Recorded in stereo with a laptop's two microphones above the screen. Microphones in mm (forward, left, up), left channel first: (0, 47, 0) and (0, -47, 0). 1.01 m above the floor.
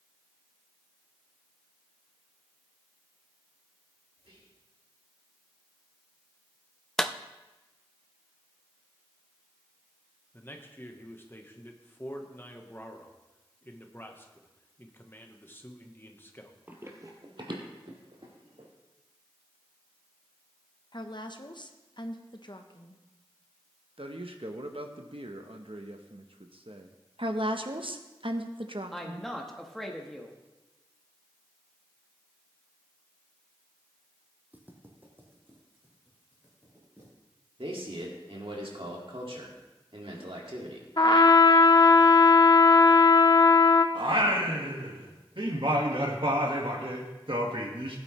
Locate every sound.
4.2 s whispering: 85° right, 3 m
7.0 s a clap: 5° left (ahead or behind), 0.5 m
10.3 s a man speaking: 20° left (ahead or behind), 0.9 m
16.7 s running footsteps: 15° right (ahead or behind), 1.3 m; by 18.7 s 70° right (ahead or behind), 3 m
20.9 s a woman speaking: 50° left (ahead or behind), 0.8 m
24.0 s a man speaking: 75° right (ahead or behind), 0.8 m
27.2 s a woman speaking: 65° right (ahead or behind), 0.8 m
28.9 s a woman speaking: 5° left (ahead or behind), 1.2 m
34.5 s footsteps: 20° right (ahead or behind), 1.3 m
37.6 s a man speaking: 70° right (ahead or behind), 1.9 m
41.0 s a trumpet: 50° left (ahead or behind), 0.7 m
44.0 s singing: 65° right (ahead or behind), 1.5 m